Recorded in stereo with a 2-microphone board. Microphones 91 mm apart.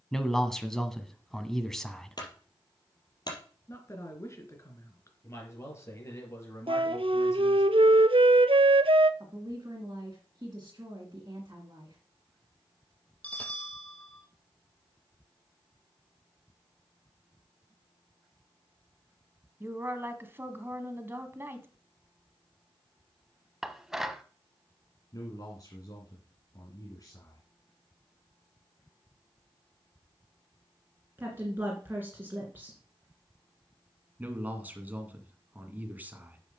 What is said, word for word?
No loss resulted on either side. Not that I wish it to come out. You might as well say that it was a remarkable coincidence. A believer in life, he destroyed the anti-life. You roar like a foghorn on a dark night. No loss resulted on either side. Captain Blood pursed his lips. No loss resulted on either side.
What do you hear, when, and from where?
0.1 s a man speaking: 5° left (ahead or behind), 1.3 m
2.2 s a clunk: 50° left (ahead or behind), 3.5 m
3.7 s a woman speaking: 35° left (ahead or behind), 3 m
5.2 s a man speaking: 30° left (ahead or behind), 4.5 m
6.7 s a flute: 85° right, 0.7 m
9.2 s a woman speaking: 35° right (ahead or behind), 2 m
13.2 s a bell: 15° left (ahead or behind), 2 m
19.6 s a woman speaking: 25° right (ahead or behind), 1.3 m
23.6 s dishes clattering: 5° right (ahead or behind), 0.8 m
25.1 s a man speaking: 45° left (ahead or behind), 2 m
31.2 s a woman speaking: 20° right (ahead or behind), 2 m
34.2 s a man speaking: 20° right (ahead or behind), 1.9 m